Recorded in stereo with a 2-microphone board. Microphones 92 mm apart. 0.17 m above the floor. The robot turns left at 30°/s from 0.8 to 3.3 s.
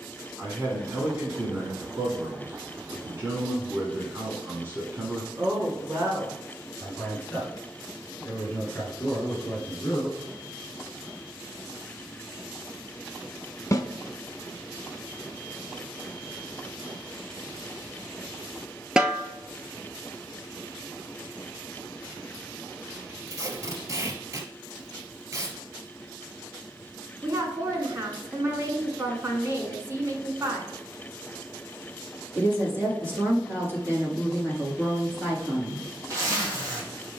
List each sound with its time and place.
0.4 s a man speaking: 45° right, 1.2 m; by 5.3 s 120° right, 1.2 m
5.4 s a woman speaking: 45° right (ahead or behind), 1.9 m
6.8 s a man speaking: 15° left (ahead or behind), 1.9 m
13.7 s a snare drum: 35° left (ahead or behind), 0.8 m
19.0 s a snare drum: 10° right (ahead or behind), 0.7 m
23.3 s tape being pulled: 40° right (ahead or behind), 2 m
27.2 s a woman speaking: 35° right (ahead or behind), 1.4 m
32.4 s a woman speaking: 25° right (ahead or behind), 2.5 m
36.1 s a zipper: 35° right (ahead or behind), 2.5 m